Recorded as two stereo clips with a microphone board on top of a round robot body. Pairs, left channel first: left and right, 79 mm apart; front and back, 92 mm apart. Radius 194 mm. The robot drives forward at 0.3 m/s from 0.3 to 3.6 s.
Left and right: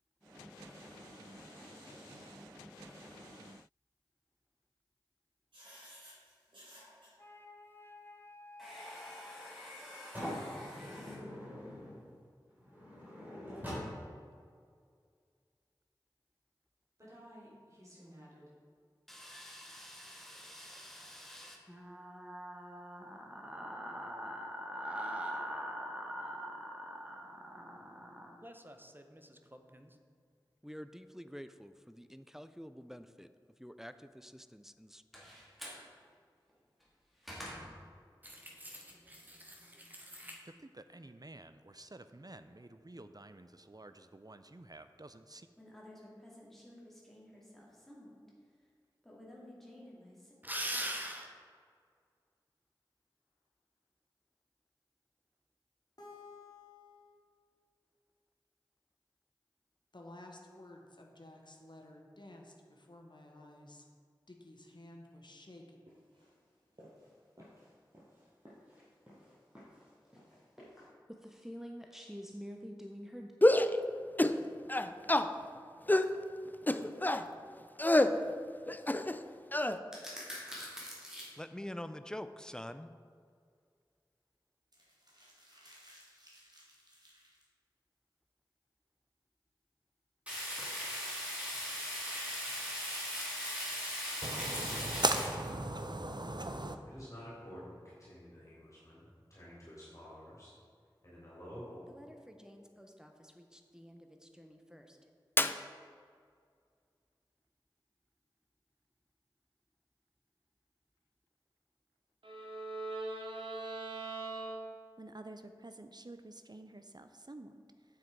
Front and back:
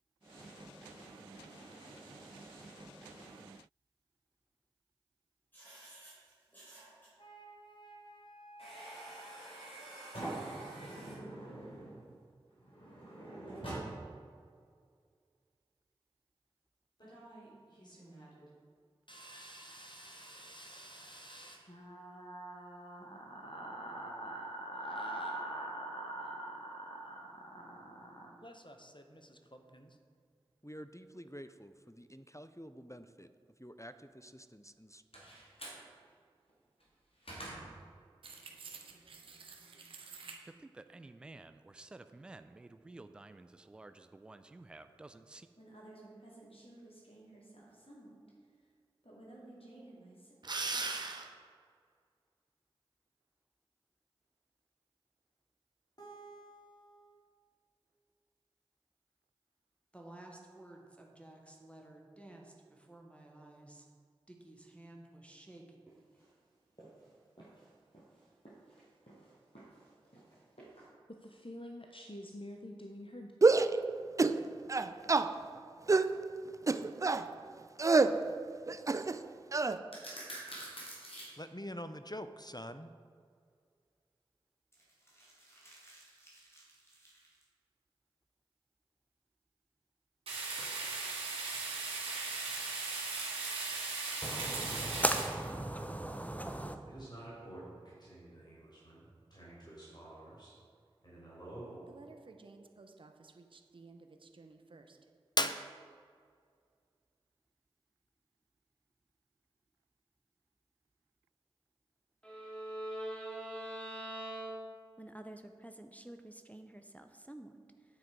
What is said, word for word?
But I, he soon added, "Bless us," said Missus Clubkins. "We are deeply grateful for the incalculable benefit of your active assistance in the..." To think that any man or set of men made real diamonds as large as the ones you have doesn't seem... When others were present, she would restrain herself somewhat, but with only Jane and myself... The last words of Jack's letter danced before my eyes. Dickie's hand was shaking. With the feeling that she is merely doing her duty. Let me in on the joke, son. It is not important, continued the Englishman, turning to his followers. And in a low... The letter for Jane's post office reached the end of its journey first. When others were present, she would restrain herself somewhat,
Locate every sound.
5.5 s writing: 70° right, 3.5 m
7.2 s a flute: 25° left, 0.8 m
8.6 s a hair dryer: 5° right, 1.1 m
10.1 s a sliding door: 25° right, 3.5 m
17.0 s a woman speaking: 40° right, 3.5 m
19.1 s sawing: 5° left, 1.4 m
21.7 s frying: 15° right, 1.1 m
28.4 s a man speaking: 25° right, 0.8 m
30.6 s a man speaking: 10° right, 0.6 m
35.1 s a door slam: straight ahead, 2.0 m
38.2 s keys jangling: 160° right, 1.0 m
40.5 s a man speaking: 105° right, 0.5 m
45.6 s a woman speaking: straight ahead, 2.5 m
50.4 s a drill: 155° right, 1.0 m
56.0 s a guitar: 45° left, 1.3 m
59.9 s a woman speaking: 75° left, 1.3 m
65.9 s footsteps: 85° right, 1.4 m; by 70.9 s 5° right, 3 m
71.1 s a woman speaking: 5° right, 0.6 m
73.4 s a shout: 145° left, 0.6 m
79.9 s a crack: 5° right, 2.5 m
81.4 s a man speaking: 10° left, 0.6 m
84.7 s crumpling: 60° right, 2.5 m
90.3 s frying: 165° right, 2 m
94.2 s a splash: 75° right, 0.7 m
96.9 s a man speaking: 40° left, 3.5 m
101.9 s a woman speaking: 170° right, 0.9 m
105.4 s a clap: 30° left, 0.6 m
112.2 s a violin: 80° right, 0.9 m
115.0 s a woman speaking: 75° right, 0.6 m